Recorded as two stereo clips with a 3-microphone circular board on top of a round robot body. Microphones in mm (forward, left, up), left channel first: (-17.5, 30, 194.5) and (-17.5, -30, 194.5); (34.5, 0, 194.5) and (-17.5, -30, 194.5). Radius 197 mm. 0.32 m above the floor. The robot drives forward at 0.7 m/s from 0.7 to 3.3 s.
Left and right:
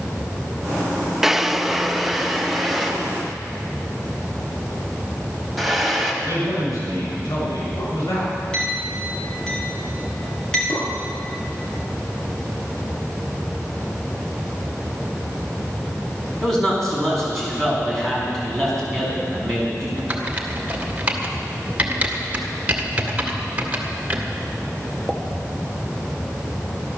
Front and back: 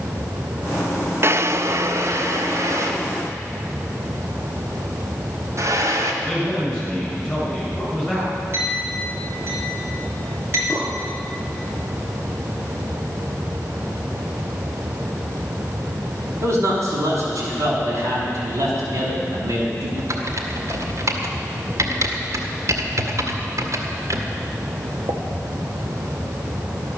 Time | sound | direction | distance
1.2 | a drawer | 170° right | 0.8 m
6.2 | a man speaking | 110° left | 7.5 m
8.5 | a clink | 165° left | 4 m
10.7 | a pop | 105° left | 7 m
16.4 | a man speaking | 175° left | 5.5 m
20.0 | typing on a keyboard | 150° right | 2.0 m
25.1 | a pop | straight behind | 2.5 m